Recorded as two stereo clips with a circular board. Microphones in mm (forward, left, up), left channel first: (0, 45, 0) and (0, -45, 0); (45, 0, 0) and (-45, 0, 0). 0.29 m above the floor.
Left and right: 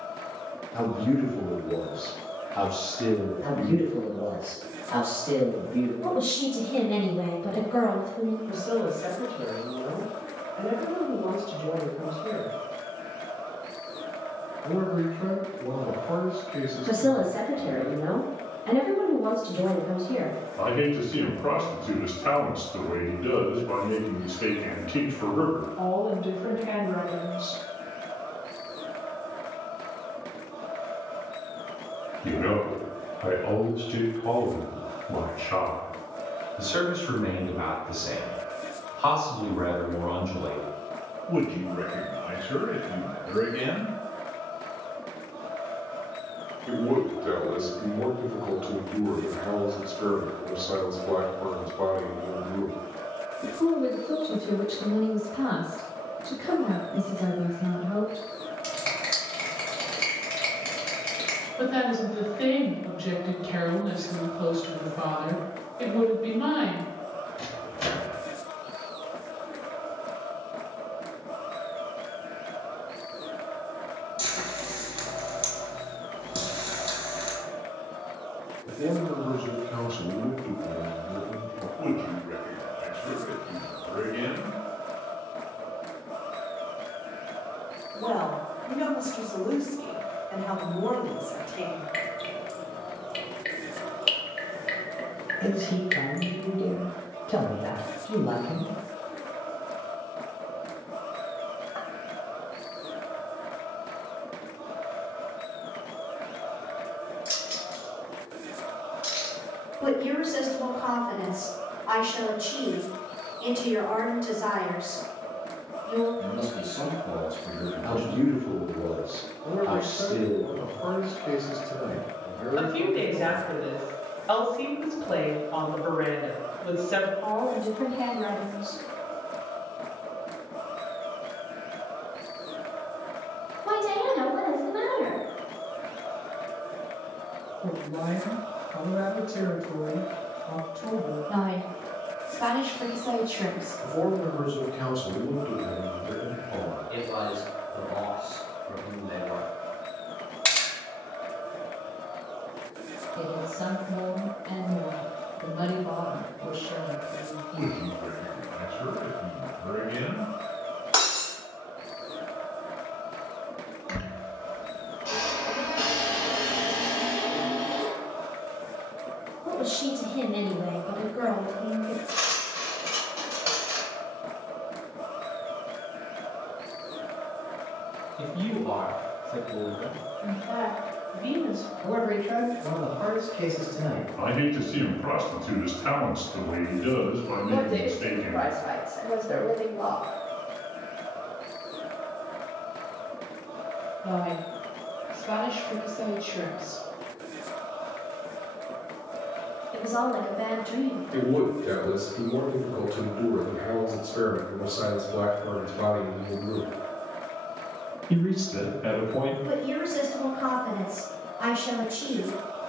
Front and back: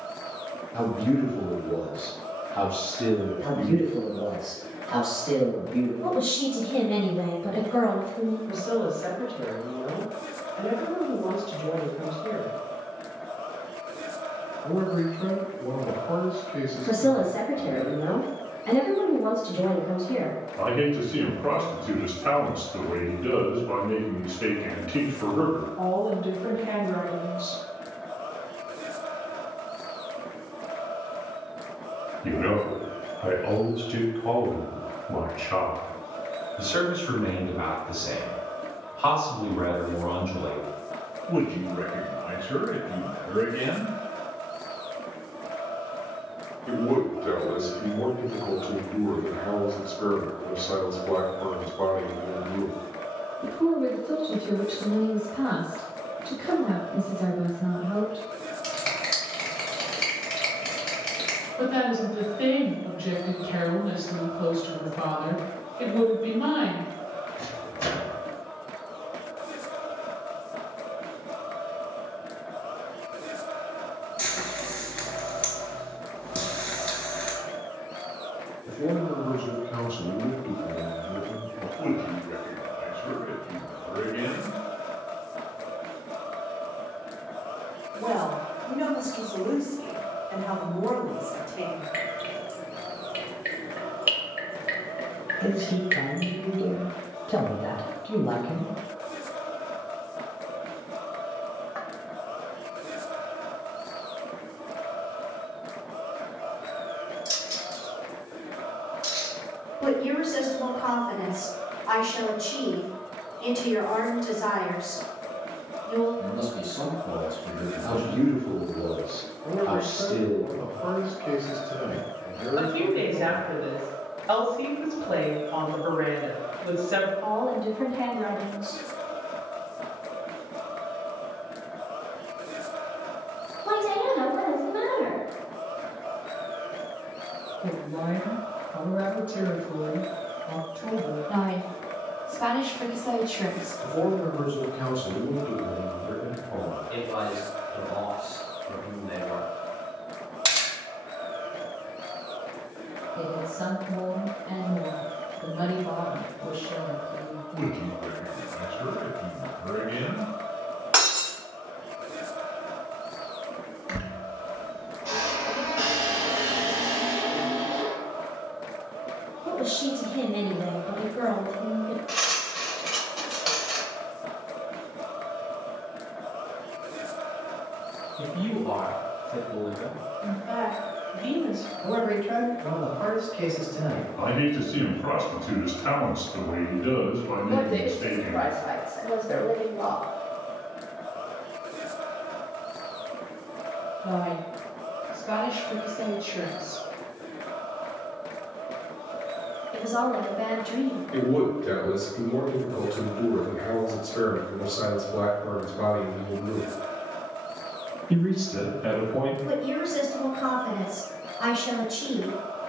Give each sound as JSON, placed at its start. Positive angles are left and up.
{"t": 0.7, "sound": "a man speaking", "azimuth_deg": 25, "distance_m": 1.1}
{"t": 3.4, "sound": "a man speaking", "azimuth_deg": -100, "distance_m": 1.0}
{"t": 6.0, "sound": "a woman speaking", "azimuth_deg": 40, "distance_m": 1.3}
{"t": 8.5, "sound": "a woman speaking", "azimuth_deg": -85, "distance_m": 1.5}
{"t": 14.6, "sound": "a man speaking", "azimuth_deg": -145, "distance_m": 1.1}
{"t": 16.9, "sound": "a woman speaking", "azimuth_deg": -45, "distance_m": 1.3}
{"t": 20.6, "sound": "a man speaking", "azimuth_deg": 140, "distance_m": 1.2}
{"t": 25.8, "sound": "a woman speaking", "azimuth_deg": -140, "distance_m": 1.8}
{"t": 32.2, "sound": "a man speaking", "azimuth_deg": 80, "distance_m": 0.9}
{"t": 36.6, "sound": "a man speaking", "azimuth_deg": -120, "distance_m": 1.6}
{"t": 41.3, "sound": "a man speaking", "azimuth_deg": 30, "distance_m": 1.0}
{"t": 46.7, "sound": "a man speaking", "azimuth_deg": -45, "distance_m": 1.1}
{"t": 53.4, "sound": "a woman speaking", "azimuth_deg": -115, "distance_m": 1.2}
{"t": 58.6, "sound": "a finger snap", "azimuth_deg": 55, "distance_m": 1.2}
{"t": 61.6, "sound": "a woman speaking", "azimuth_deg": -165, "distance_m": 1.5}
{"t": 67.4, "sound": "a microwave", "azimuth_deg": 20, "distance_m": 1.1}
{"t": 74.2, "sound": "frying", "azimuth_deg": -75, "distance_m": 0.7}
{"t": 78.7, "sound": "a man speaking", "azimuth_deg": -145, "distance_m": 1.2}
{"t": 81.8, "sound": "a man speaking", "azimuth_deg": -20, "distance_m": 1.0}
{"t": 87.9, "sound": "a woman speaking", "azimuth_deg": 155, "distance_m": 1.1}
{"t": 91.9, "sound": "dripping", "azimuth_deg": 165, "distance_m": 0.5}
{"t": 95.4, "sound": "a man speaking", "azimuth_deg": 40, "distance_m": 0.9}
{"t": 101.8, "sound": "footsteps", "azimuth_deg": -120, "distance_m": 0.8}
{"t": 107.2, "sound": "keys jangling", "azimuth_deg": -150, "distance_m": 0.9}
{"t": 109.8, "sound": "a woman speaking", "azimuth_deg": -70, "distance_m": 1.6}
{"t": 116.2, "sound": "a man speaking", "azimuth_deg": 160, "distance_m": 1.7}
{"t": 117.8, "sound": "a man speaking", "azimuth_deg": -60, "distance_m": 1.4}
{"t": 119.4, "sound": "a man speaking", "azimuth_deg": 155, "distance_m": 1.1}
{"t": 122.6, "sound": "a woman speaking", "azimuth_deg": 170, "distance_m": 1.3}
{"t": 127.2, "sound": "a woman speaking", "azimuth_deg": -120, "distance_m": 1.6}
{"t": 133.7, "sound": "a woman speaking", "azimuth_deg": -10, "distance_m": 1.1}
{"t": 137.6, "sound": "a woman speaking", "azimuth_deg": -150, "distance_m": 1.1}
{"t": 141.3, "sound": "a woman speaking", "azimuth_deg": -120, "distance_m": 1.4}
{"t": 143.8, "sound": "a man speaking", "azimuth_deg": -175, "distance_m": 1.6}
{"t": 146.9, "sound": "a man speaking", "azimuth_deg": -70, "distance_m": 1.6}
{"t": 150.4, "sound": "a camera shutter", "azimuth_deg": 165, "distance_m": 0.8}
{"t": 153.1, "sound": "a woman speaking", "azimuth_deg": -125, "distance_m": 1.8}
{"t": 157.5, "sound": "a man speaking", "azimuth_deg": -105, "distance_m": 1.4}
{"t": 160.9, "sound": "breaking glass", "azimuth_deg": -110, "distance_m": 1.0}
{"t": 163.9, "sound": "a squeak", "azimuth_deg": 140, "distance_m": 0.8}
{"t": 169.4, "sound": "a woman speaking", "azimuth_deg": 15, "distance_m": 1.5}
{"t": 172.1, "sound": "cutlery clinking", "azimuth_deg": -95, "distance_m": 0.5}
{"t": 178.2, "sound": "a man speaking", "azimuth_deg": 45, "distance_m": 1.4}
{"t": 180.2, "sound": "a woman speaking", "azimuth_deg": -90, "distance_m": 1.3}
{"t": 181.8, "sound": "a man speaking", "azimuth_deg": -95, "distance_m": 1.7}
{"t": 184.2, "sound": "a man speaking", "azimuth_deg": -25, "distance_m": 1.4}
{"t": 187.5, "sound": "a woman speaking", "azimuth_deg": 30, "distance_m": 1.0}
{"t": 194.0, "sound": "a woman speaking", "azimuth_deg": 145, "distance_m": 1.6}
{"t": 199.7, "sound": "a woman speaking", "azimuth_deg": 75, "distance_m": 0.9}
{"t": 201.1, "sound": "a man speaking", "azimuth_deg": -80, "distance_m": 1.4}
{"t": 208.1, "sound": "a man speaking", "azimuth_deg": -170, "distance_m": 1.1}
{"t": 209.4, "sound": "a woman speaking", "azimuth_deg": -90, "distance_m": 1.0}